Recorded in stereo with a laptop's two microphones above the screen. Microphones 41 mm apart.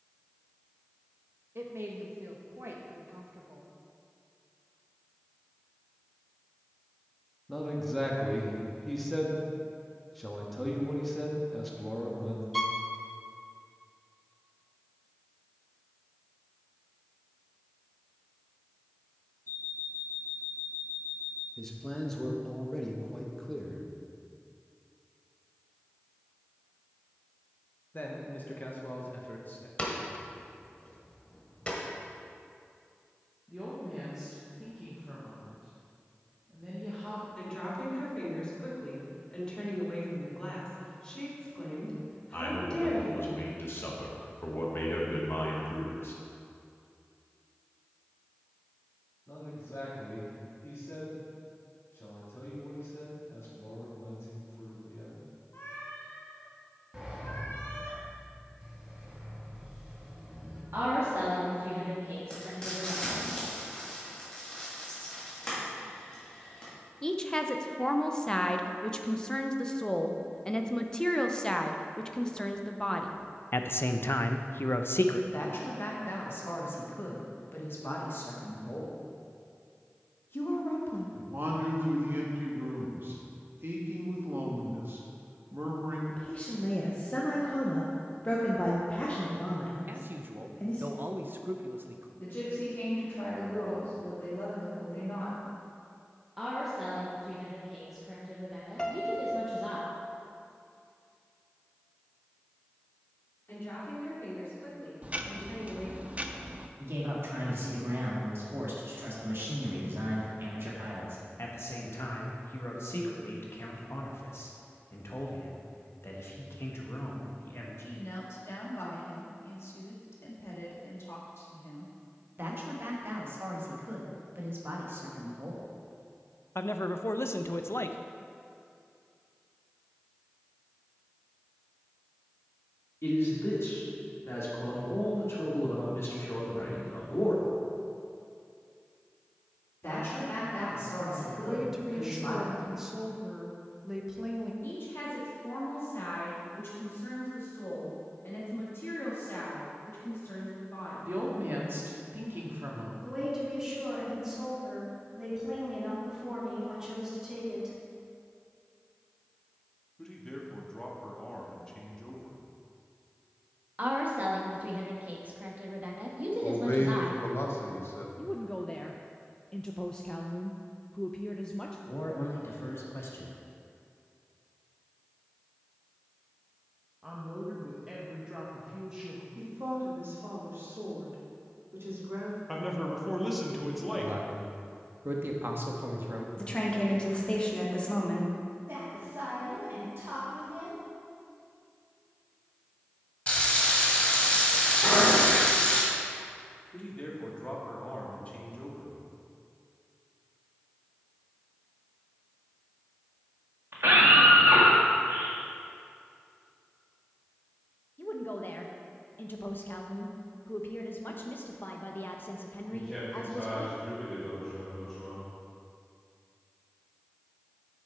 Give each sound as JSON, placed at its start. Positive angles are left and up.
{"t": 1.6, "sound": "a woman speaking", "side_deg": -75, "distance_m": 1.1}
{"t": 7.5, "sound": "a man speaking", "side_deg": 0, "distance_m": 1.2}
{"t": 12.5, "sound": "a violin", "side_deg": 0, "distance_m": 0.8}
{"t": 19.5, "sound": "an alarm clock", "side_deg": 75, "distance_m": 0.8}
{"t": 21.6, "sound": "a man speaking", "side_deg": 10, "distance_m": 1.4}
{"t": 27.9, "sound": "a man speaking", "side_deg": 45, "distance_m": 1.0}
{"t": 29.8, "sound": "hammering", "side_deg": 30, "distance_m": 1.2}
{"t": 33.5, "sound": "a woman speaking", "side_deg": -15, "distance_m": 1.1}
{"t": 37.4, "sound": "a woman speaking", "side_deg": 20, "distance_m": 3.0}
{"t": 42.3, "sound": "a man speaking", "side_deg": 60, "distance_m": 1.5}
{"t": 49.3, "sound": "a man speaking", "side_deg": 75, "distance_m": 2.5}
{"t": 55.5, "sound": "a cat meowing", "side_deg": 70, "distance_m": 2.0}
{"t": 56.9, "sound": "a sliding door", "side_deg": -20, "distance_m": 2.0}
{"t": 60.7, "sound": "a woman speaking", "side_deg": -80, "distance_m": 1.9}
{"t": 62.3, "sound": "frying", "side_deg": 25, "distance_m": 2.0}
{"t": 67.0, "sound": "a woman speaking", "side_deg": 20, "distance_m": 0.5}
{"t": 73.5, "sound": "a man speaking", "side_deg": 60, "distance_m": 0.5}
{"t": 75.3, "sound": "a woman speaking", "side_deg": 60, "distance_m": 1.3}
{"t": 81.2, "sound": "a man speaking", "side_deg": -60, "distance_m": 1.6}
{"t": 86.1, "sound": "a woman speaking", "side_deg": 30, "distance_m": 0.9}
{"t": 89.9, "sound": "a man speaking", "side_deg": -50, "distance_m": 0.7}
{"t": 92.2, "sound": "a woman speaking", "side_deg": 60, "distance_m": 2.5}
{"t": 96.4, "sound": "a woman speaking", "side_deg": -5, "distance_m": 1.0}
{"t": 98.8, "sound": "a piano", "side_deg": 20, "distance_m": 0.6}
{"t": 103.5, "sound": "a woman speaking", "side_deg": 60, "distance_m": 3.0}
{"t": 105.0, "sound": "ticking", "side_deg": -35, "distance_m": 0.5}
{"t": 106.8, "sound": "a man speaking", "side_deg": -60, "distance_m": 1.8}
{"t": 111.4, "sound": "a man speaking", "side_deg": 70, "distance_m": 1.4}
{"t": 117.8, "sound": "a woman speaking", "side_deg": 80, "distance_m": 1.7}
{"t": 122.4, "sound": "a woman speaking", "side_deg": -55, "distance_m": 1.2}
{"t": 126.5, "sound": "a man speaking", "side_deg": 75, "distance_m": 0.5}
{"t": 133.0, "sound": "a man speaking", "side_deg": 70, "distance_m": 2.0}
{"t": 139.8, "sound": "a woman speaking", "side_deg": 80, "distance_m": 3.5}
{"t": 141.4, "sound": "a woman speaking", "side_deg": -10, "distance_m": 1.0}
{"t": 144.6, "sound": "a woman speaking", "side_deg": 65, "distance_m": 2.5}
{"t": 151.0, "sound": "a woman speaking", "side_deg": -55, "distance_m": 1.6}
{"t": 153.0, "sound": "a woman speaking", "side_deg": -10, "distance_m": 2.0}
{"t": 160.0, "sound": "a man speaking", "side_deg": 15, "distance_m": 1.6}
{"t": 163.8, "sound": "a woman speaking", "side_deg": -40, "distance_m": 1.1}
{"t": 166.4, "sound": "a man speaking", "side_deg": 65, "distance_m": 1.1}
{"t": 168.2, "sound": "a woman speaking", "side_deg": 15, "distance_m": 0.5}
{"t": 171.9, "sound": "a man speaking", "side_deg": 75, "distance_m": 1.5}
{"t": 177.0, "sound": "a man speaking", "side_deg": -20, "distance_m": 1.2}
{"t": 179.3, "sound": "a woman speaking", "side_deg": -70, "distance_m": 2.0}
{"t": 182.5, "sound": "a man speaking", "side_deg": 0, "distance_m": 1.0}
{"t": 184.0, "sound": "a man speaking", "side_deg": -55, "distance_m": 1.2}
{"t": 186.4, "sound": "a woman speaking", "side_deg": 25, "distance_m": 1.1}
{"t": 188.7, "sound": "a woman speaking", "side_deg": -60, "distance_m": 2.5}
{"t": 193.3, "sound": "frying", "side_deg": 30, "distance_m": 1.3}
{"t": 194.8, "sound": "a gunshot", "side_deg": 35, "distance_m": 2.0}
{"t": 196.7, "sound": "a man speaking", "side_deg": 30, "distance_m": 1.9}
{"t": 203.7, "sound": "a scream", "side_deg": -70, "distance_m": 1.6}
{"t": 208.0, "sound": "a woman speaking", "side_deg": 50, "distance_m": 0.8}
{"t": 212.7, "sound": "a man speaking", "side_deg": 15, "distance_m": 1.7}